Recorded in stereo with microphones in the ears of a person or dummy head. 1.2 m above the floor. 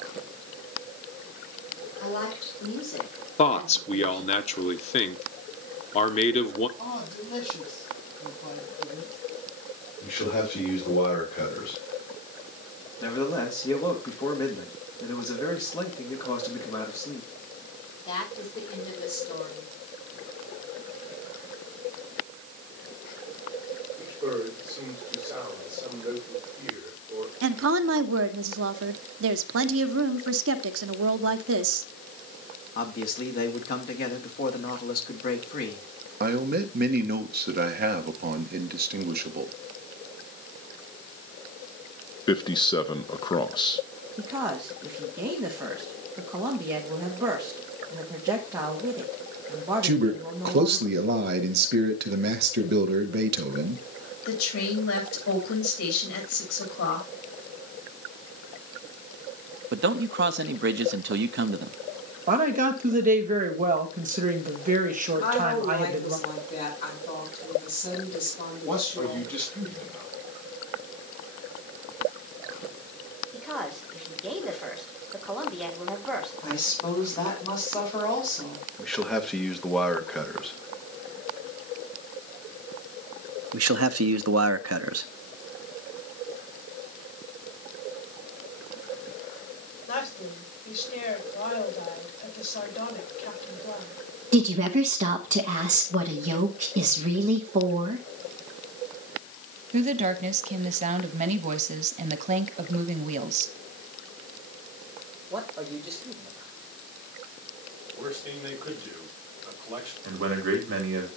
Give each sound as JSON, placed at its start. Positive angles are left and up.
{"t": 2.0, "sound": "a woman speaking", "side_deg": 70, "distance_m": 4.0}
{"t": 3.4, "sound": "a man speaking", "side_deg": 35, "distance_m": 0.6}
{"t": 6.8, "sound": "a man speaking", "side_deg": 40, "distance_m": 8.0}
{"t": 10.0, "sound": "a man speaking", "side_deg": 50, "distance_m": 4.5}
{"t": 13.0, "sound": "a man speaking", "side_deg": 25, "distance_m": 2.0}
{"t": 18.1, "sound": "a woman speaking", "side_deg": 35, "distance_m": 4.5}
{"t": 24.0, "sound": "a man speaking", "side_deg": -15, "distance_m": 4.0}
{"t": 27.4, "sound": "a woman speaking", "side_deg": -80, "distance_m": 0.7}
{"t": 32.8, "sound": "a man speaking", "side_deg": 55, "distance_m": 1.7}
{"t": 36.2, "sound": "a man speaking", "side_deg": -40, "distance_m": 0.9}
{"t": 42.3, "sound": "a man speaking", "side_deg": 25, "distance_m": 0.5}
{"t": 44.2, "sound": "a woman speaking", "side_deg": -10, "distance_m": 1.2}
{"t": 49.8, "sound": "a man speaking", "side_deg": -60, "distance_m": 0.8}
{"t": 54.2, "sound": "a woman speaking", "side_deg": 85, "distance_m": 3.0}
{"t": 59.7, "sound": "a man speaking", "side_deg": -50, "distance_m": 0.6}
{"t": 62.3, "sound": "a woman speaking", "side_deg": -35, "distance_m": 1.4}
{"t": 65.2, "sound": "a woman speaking", "side_deg": 40, "distance_m": 5.5}
{"t": 68.6, "sound": "a man speaking", "side_deg": 15, "distance_m": 5.5}
{"t": 73.3, "sound": "a woman speaking", "side_deg": 0, "distance_m": 2.5}
{"t": 76.4, "sound": "a woman speaking", "side_deg": 25, "distance_m": 5.0}
{"t": 78.8, "sound": "a man speaking", "side_deg": 5, "distance_m": 1.1}
{"t": 83.5, "sound": "a man speaking", "side_deg": -80, "distance_m": 0.6}
{"t": 89.9, "sound": "a woman speaking", "side_deg": 50, "distance_m": 6.0}
{"t": 94.3, "sound": "a woman speaking", "side_deg": -30, "distance_m": 0.9}
{"t": 99.7, "sound": "a woman speaking", "side_deg": -40, "distance_m": 0.8}
{"t": 105.3, "sound": "a man speaking", "side_deg": -5, "distance_m": 3.5}
{"t": 108.0, "sound": "a man speaking", "side_deg": -15, "distance_m": 5.5}
{"t": 110.0, "sound": "a man speaking", "side_deg": -60, "distance_m": 2.0}